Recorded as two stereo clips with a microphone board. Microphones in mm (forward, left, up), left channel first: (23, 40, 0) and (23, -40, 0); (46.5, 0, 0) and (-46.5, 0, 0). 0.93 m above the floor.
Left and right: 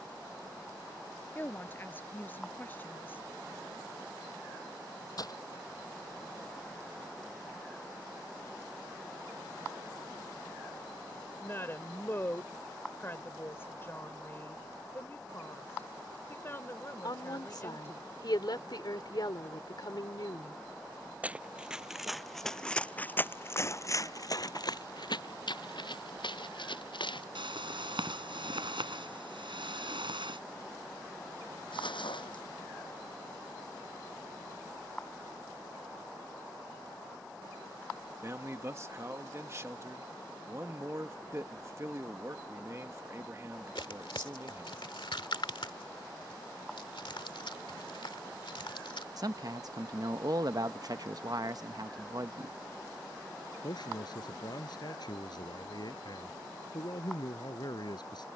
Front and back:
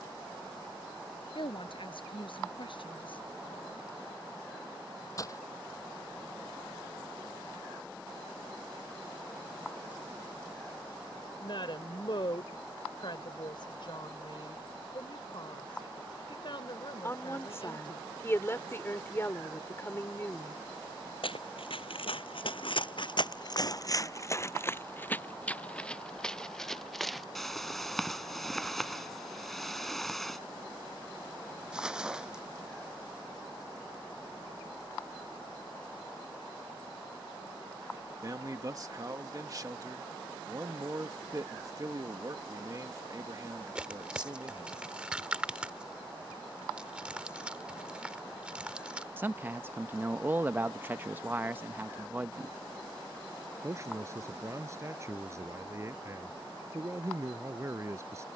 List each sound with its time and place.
1.4 s a woman speaking: 25° left
5.2 s breaking glass: 50° left
11.4 s a woman speaking: 30° left
17.0 s a woman speaking: 60° left
21.2 s running footsteps: 15° right; by 27.2 s 90° left
27.4 s a whoosh: 90° right
31.7 s crumpling: 95° left
38.2 s a man speaking: 135° right
43.8 s tearing paper: 100° left
49.2 s a man speaking: 115° right
53.6 s a man speaking: 120° left